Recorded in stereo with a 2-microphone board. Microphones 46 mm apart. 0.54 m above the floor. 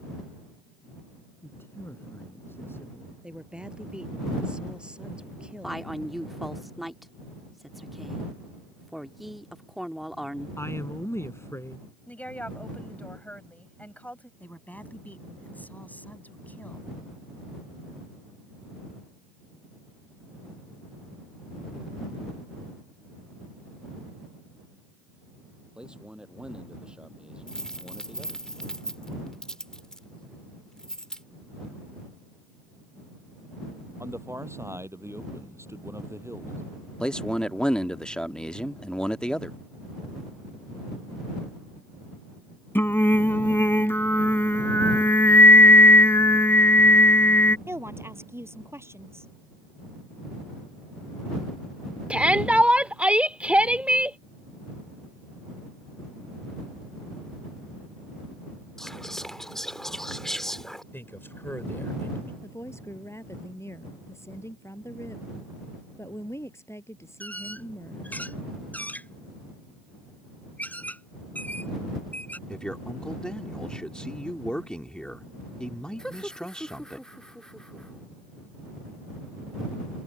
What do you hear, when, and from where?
1.4 s a man speaking: 60° left (ahead or behind)
3.2 s a woman speaking: 20° right (ahead or behind)
5.6 s a woman speaking: 5° right (ahead or behind)
10.6 s a woman speaking: 75° left (ahead or behind)
12.1 s a woman speaking: 35° left (ahead or behind)
14.4 s a woman speaking: 35° left (ahead or behind)
25.8 s a man speaking: 20° right (ahead or behind)
27.5 s keys jangling: 15° left (ahead or behind)
34.0 s a man speaking: 80° right
37.0 s a man speaking: 15° left (ahead or behind)
42.8 s singing: 55° left (ahead or behind)
47.7 s a woman speaking: 65° right (ahead or behind)
52.1 s a shout: 30° right (ahead or behind)
58.8 s whispering: 10° left (ahead or behind)
60.9 s a man speaking: 55° left (ahead or behind)
62.4 s a woman speaking: 85° left
67.2 s a squeak: 35° left (ahead or behind)
72.5 s a man speaking: 20° left (ahead or behind)
76.0 s laughter: 15° left (ahead or behind)